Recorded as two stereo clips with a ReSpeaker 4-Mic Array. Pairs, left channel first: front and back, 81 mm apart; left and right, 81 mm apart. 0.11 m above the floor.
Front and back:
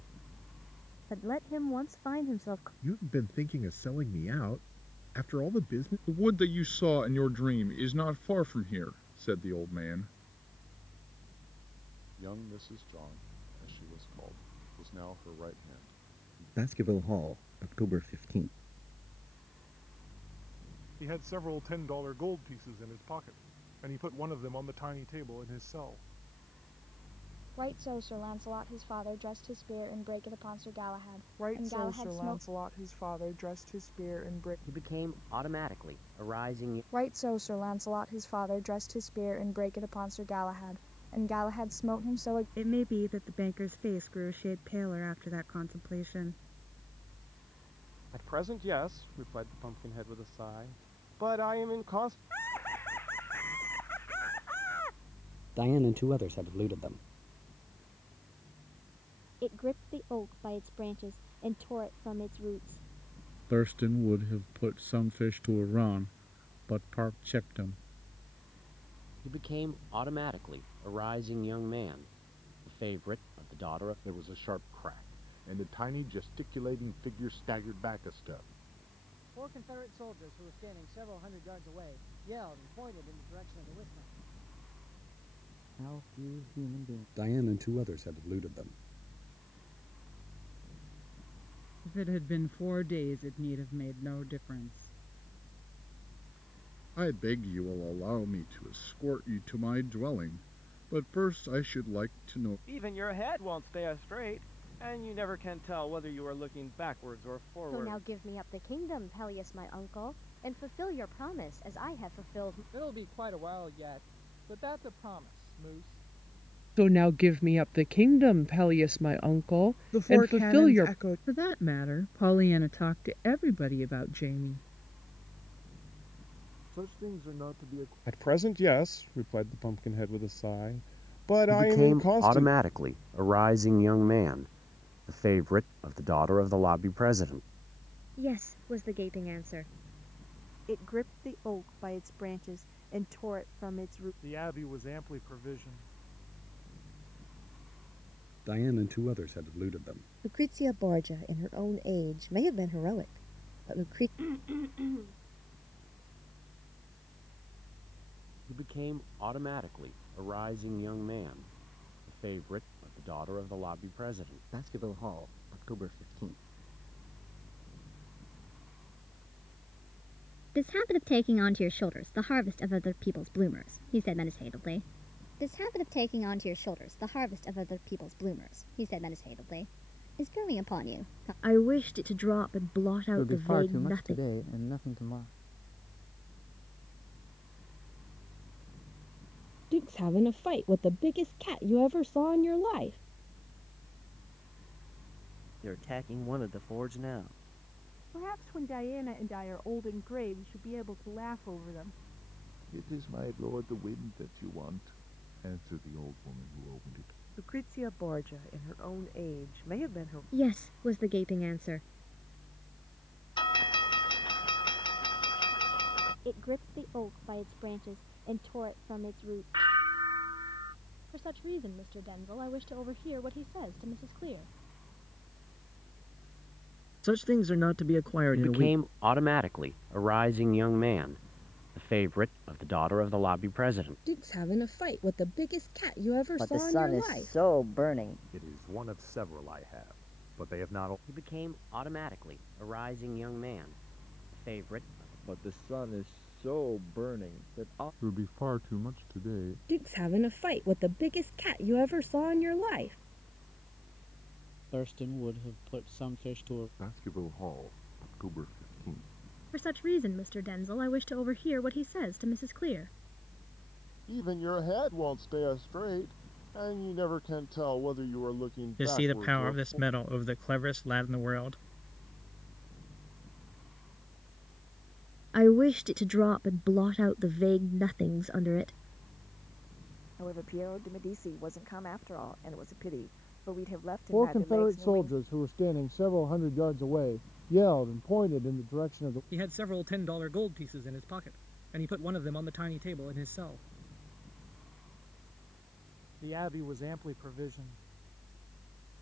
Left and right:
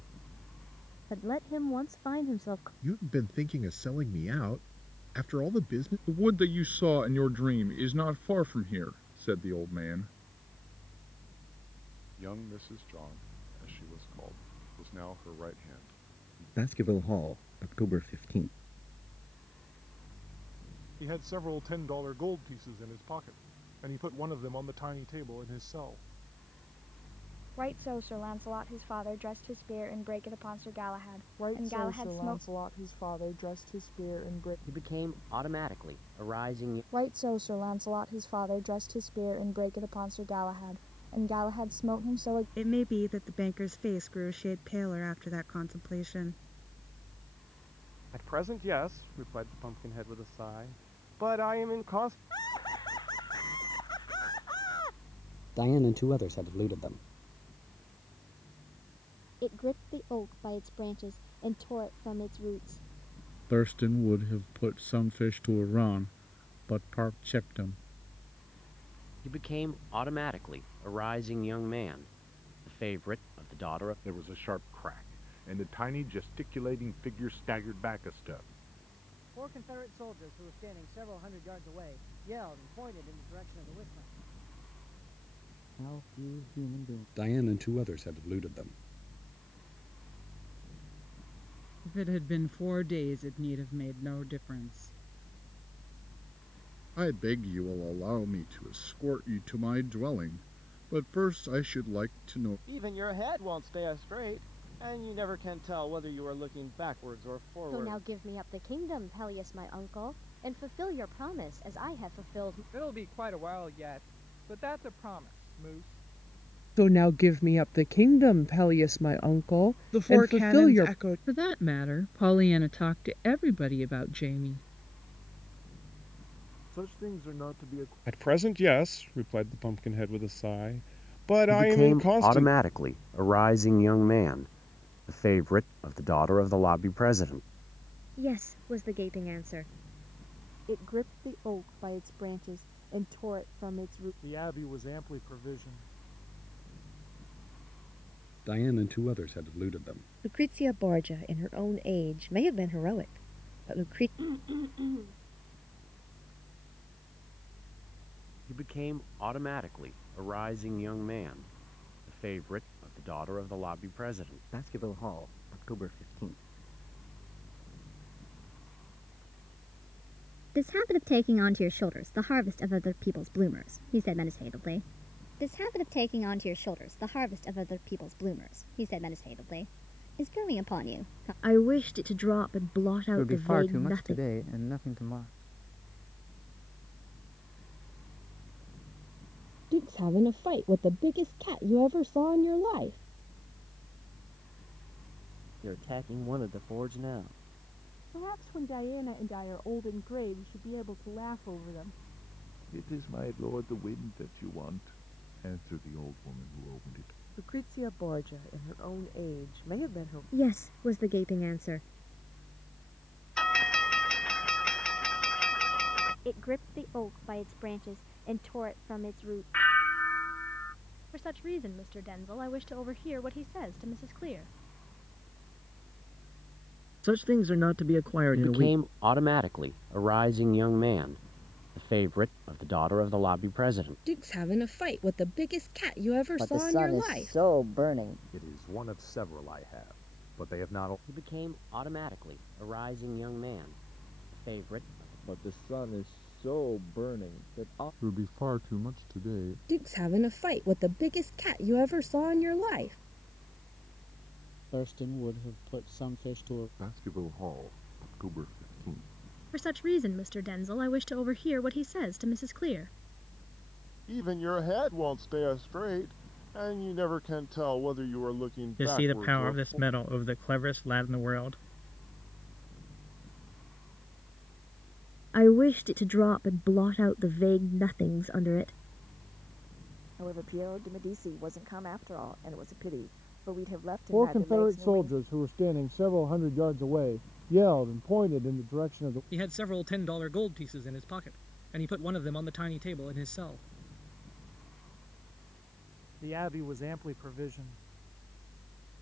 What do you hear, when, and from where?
1.1 s a woman speaking: 50° left
2.8 s a man speaking: 15° right
6.1 s a man speaking: 55° right
12.2 s a man speaking: 160° right
16.6 s a man speaking: 140° left
21.0 s a man speaking: 125° right
27.6 s a woman speaking: 160° right
31.4 s a woman speaking: 85° left
34.7 s a man speaking: 130° right
36.9 s a woman speaking: 90° right
42.6 s a woman speaking: 170° right
48.1 s a man speaking: 140° right
52.3 s laughter: 65° left
55.6 s a man speaking: 125° left
59.4 s a woman speaking: 115° left
63.5 s a man speaking: 140° left
69.2 s a man speaking: 170° left
74.0 s a man speaking: 155° right
79.4 s a man speaking: 140° right
85.8 s a man speaking: 115° left
87.2 s a man speaking: straight behind
91.8 s a woman speaking: 5° left
97.0 s a man speaking: 35° right
102.7 s a man speaking: 65° right
107.7 s a woman speaking: 50° right
112.7 s a woman speaking: 160° right
116.8 s a woman speaking: 110° left
119.9 s a woman speaking: 5° right
121.3 s a woman speaking: 20° left
126.7 s a man speaking: 165° left
128.1 s a man speaking: 5° left
131.5 s a man speaking: 140° left
138.2 s a woman speaking: 135° right
140.7 s a woman speaking: 95° right
144.2 s a man speaking: 65° left
148.5 s a man speaking: 145° left
150.2 s a woman speaking: 160° right
154.2 s throat clearing: 115° right
158.5 s a man speaking: 170° right
164.5 s a man speaking: 150° left
170.6 s a woman speaking: 60° right
175.4 s a woman speaking: 40° left
181.4 s a woman speaking: 40° left
183.2 s a man speaking: 10° left
189.7 s a woman speaking: 85° right
195.6 s a man speaking: 90° right
198.1 s a woman speaking: 75° left
202.7 s a man speaking: 140° left
207.4 s a woman speaking: 65° left
210.3 s a woman speaking: 70° left
213.4 s a bell: 10° left
216.2 s a woman speaking: 170° right
219.5 s a bell: 155° left
221.1 s a woman speaking: 175° right
227.0 s a man speaking: 70° right
228.3 s a man speaking: 110° right
234.1 s a woman speaking: 5° right
236.4 s a man speaking: 75° right
238.3 s a man speaking: 125° left
241.1 s a man speaking: 110° right
245.3 s a man speaking: 100° left
248.0 s a man speaking: 120° right
249.7 s a woman speaking: 125° right
254.7 s a man speaking: 75° left
256.8 s a man speaking: 50° right
259.5 s a woman speaking: 10° right
264.1 s a man speaking: 5° left
268.8 s a man speaking: 70° left
275.3 s a woman speaking: 110° left
280.2 s a woman speaking: 50° right
284.1 s a man speaking: 45° right
289.3 s a man speaking: 160° left
296.2 s a man speaking: 140° right